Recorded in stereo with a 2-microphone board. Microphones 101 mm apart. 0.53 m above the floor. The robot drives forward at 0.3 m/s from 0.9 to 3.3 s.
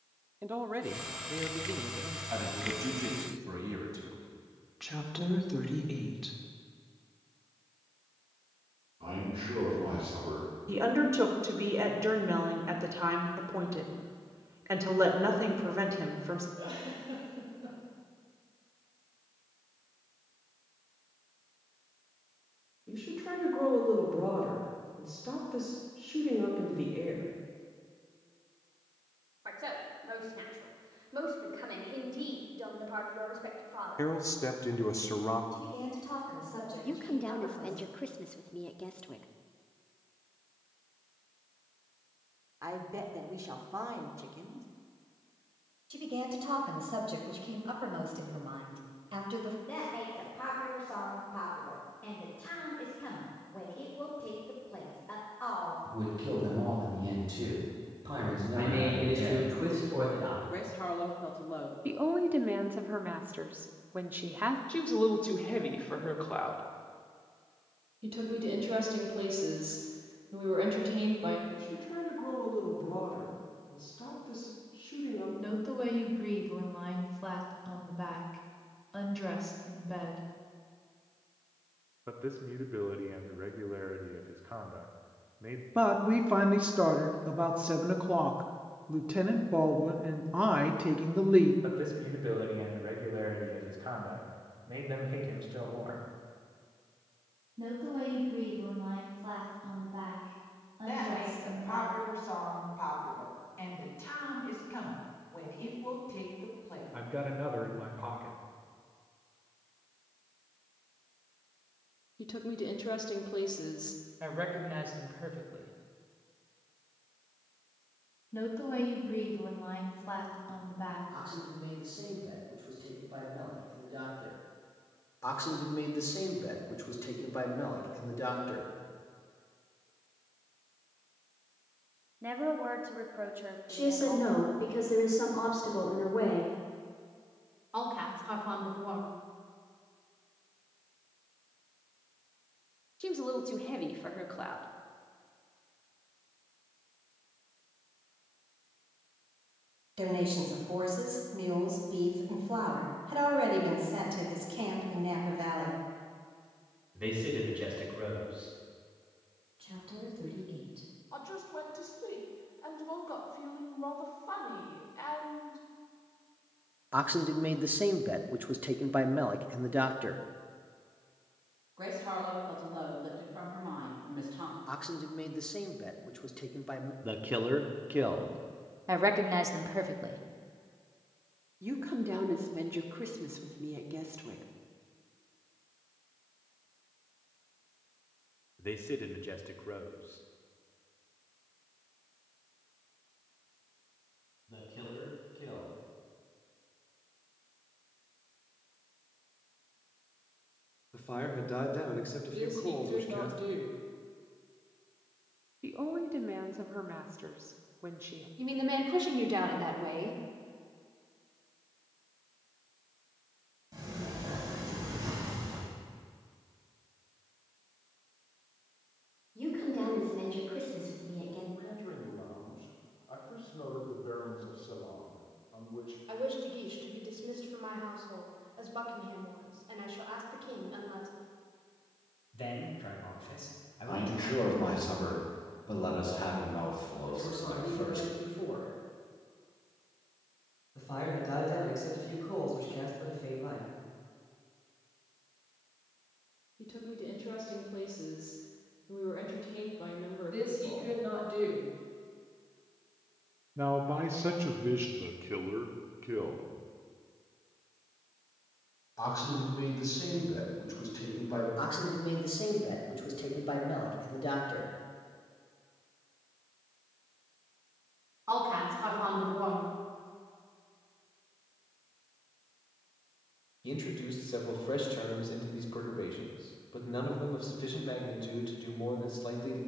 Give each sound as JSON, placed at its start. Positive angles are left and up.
{"t": 0.4, "sound": "a man speaking", "side_deg": -20, "distance_m": 0.7}
{"t": 2.3, "sound": "a man speaking", "side_deg": -35, "distance_m": 2.5}
{"t": 4.8, "sound": "a woman speaking", "side_deg": 0, "distance_m": 1.6}
{"t": 9.0, "sound": "a man speaking", "side_deg": -70, "distance_m": 4.5}
{"t": 10.7, "sound": "a woman speaking", "side_deg": -30, "distance_m": 1.4}
{"t": 16.6, "sound": "a giggle", "side_deg": -50, "distance_m": 5.0}
{"t": 22.9, "sound": "a woman speaking", "side_deg": -5, "distance_m": 1.9}
{"t": 29.4, "sound": "a woman speaking", "side_deg": -45, "distance_m": 2.5}
{"t": 34.0, "sound": "a man speaking", "side_deg": 30, "distance_m": 0.8}
{"t": 35.5, "sound": "a woman speaking", "side_deg": 40, "distance_m": 4.0}
{"t": 36.8, "sound": "a woman speaking", "side_deg": 10, "distance_m": 0.7}
{"t": 42.6, "sound": "a woman speaking", "side_deg": -30, "distance_m": 1.2}
{"t": 45.9, "sound": "a woman speaking", "side_deg": -65, "distance_m": 2.0}
{"t": 49.7, "sound": "a woman speaking", "side_deg": 20, "distance_m": 2.0}
{"t": 55.9, "sound": "a man speaking", "side_deg": -45, "distance_m": 2.5}
{"t": 58.5, "sound": "a man speaking", "side_deg": -30, "distance_m": 3.0}
{"t": 60.5, "sound": "a woman speaking", "side_deg": 25, "distance_m": 1.0}
{"t": 61.9, "sound": "a woman speaking", "side_deg": -20, "distance_m": 0.8}
{"t": 64.7, "sound": "a woman speaking", "side_deg": 15, "distance_m": 1.4}
{"t": 68.0, "sound": "a woman speaking", "side_deg": -70, "distance_m": 3.0}
{"t": 71.5, "sound": "a woman speaking", "side_deg": 55, "distance_m": 4.0}
{"t": 75.4, "sound": "a woman speaking", "side_deg": 0, "distance_m": 1.7}
{"t": 82.1, "sound": "a man speaking", "side_deg": -25, "distance_m": 0.8}
{"t": 85.8, "sound": "a woman speaking", "side_deg": -15, "distance_m": 0.7}
{"t": 91.6, "sound": "a man speaking", "side_deg": -55, "distance_m": 2.5}
{"t": 97.6, "sound": "a woman speaking", "side_deg": -65, "distance_m": 3.0}
{"t": 100.8, "sound": "a woman speaking", "side_deg": 30, "distance_m": 4.0}
{"t": 106.9, "sound": "a man speaking", "side_deg": -15, "distance_m": 1.4}
{"t": 112.2, "sound": "a woman speaking", "side_deg": 45, "distance_m": 0.8}
{"t": 114.2, "sound": "a woman speaking", "side_deg": -20, "distance_m": 1.9}
{"t": 118.3, "sound": "a woman speaking", "side_deg": 25, "distance_m": 3.0}
{"t": 121.1, "sound": "a man speaking", "side_deg": -60, "distance_m": 4.0}
{"t": 125.2, "sound": "a man speaking", "side_deg": 30, "distance_m": 1.9}
{"t": 132.2, "sound": "a woman speaking", "side_deg": -20, "distance_m": 1.0}
{"t": 133.7, "sound": "a woman speaking", "side_deg": 35, "distance_m": 1.4}
{"t": 137.7, "sound": "a woman speaking", "side_deg": -15, "distance_m": 1.9}
{"t": 143.0, "sound": "a woman speaking", "side_deg": 10, "distance_m": 1.0}
{"t": 150.0, "sound": "a woman speaking", "side_deg": -75, "distance_m": 3.0}
{"t": 156.9, "sound": "a man speaking", "side_deg": -10, "distance_m": 4.5}
{"t": 159.6, "sound": "a woman speaking", "side_deg": -75, "distance_m": 5.0}
{"t": 161.1, "sound": "a woman speaking", "side_deg": 35, "distance_m": 2.0}
{"t": 166.9, "sound": "a man speaking", "side_deg": -20, "distance_m": 0.6}
{"t": 171.8, "sound": "a woman speaking", "side_deg": -45, "distance_m": 3.0}
{"t": 174.7, "sound": "a man speaking", "side_deg": 10, "distance_m": 1.0}
{"t": 177.0, "sound": "a man speaking", "side_deg": -20, "distance_m": 0.8}
{"t": 178.9, "sound": "a woman speaking", "side_deg": -30, "distance_m": 0.8}
{"t": 181.6, "sound": "a woman speaking", "side_deg": -25, "distance_m": 1.0}
{"t": 188.6, "sound": "a man speaking", "side_deg": 25, "distance_m": 0.8}
{"t": 194.5, "sound": "a man speaking", "side_deg": 45, "distance_m": 4.0}
{"t": 200.9, "sound": "a man speaking", "side_deg": 20, "distance_m": 1.2}
{"t": 202.3, "sound": "a woman speaking", "side_deg": -65, "distance_m": 1.8}
{"t": 205.6, "sound": "a woman speaking", "side_deg": -25, "distance_m": 0.7}
{"t": 208.4, "sound": "a woman speaking", "side_deg": -45, "distance_m": 1.4}
{"t": 213.7, "sound": "a sliding door", "side_deg": -45, "distance_m": 2.5}
{"t": 219.3, "sound": "a woman speaking", "side_deg": 5, "distance_m": 4.0}
{"t": 221.5, "sound": "a man speaking", "side_deg": 65, "distance_m": 3.0}
{"t": 226.1, "sound": "a woman speaking", "side_deg": -70, "distance_m": 3.0}
{"t": 232.3, "sound": "a man speaking", "side_deg": 70, "distance_m": 3.5}
{"t": 233.9, "sound": "a man speaking", "side_deg": 50, "distance_m": 3.0}
{"t": 237.1, "sound": "a man speaking", "side_deg": 70, "distance_m": 4.0}
{"t": 240.8, "sound": "a man speaking", "side_deg": 35, "distance_m": 4.5}
{"t": 246.6, "sound": "a woman speaking", "side_deg": 45, "distance_m": 1.5}
{"t": 250.3, "sound": "a woman speaking", "side_deg": -15, "distance_m": 3.0}
{"t": 253.6, "sound": "a man speaking", "side_deg": -25, "distance_m": 0.8}
{"t": 255.0, "sound": "a man speaking", "side_deg": -30, "distance_m": 1.0}
{"t": 259.0, "sound": "a man speaking", "side_deg": 40, "distance_m": 4.0}
{"t": 261.6, "sound": "a man speaking", "side_deg": 65, "distance_m": 2.5}
{"t": 268.3, "sound": "a woman speaking", "side_deg": -30, "distance_m": 5.0}
{"t": 273.6, "sound": "a man speaking", "side_deg": 55, "distance_m": 2.0}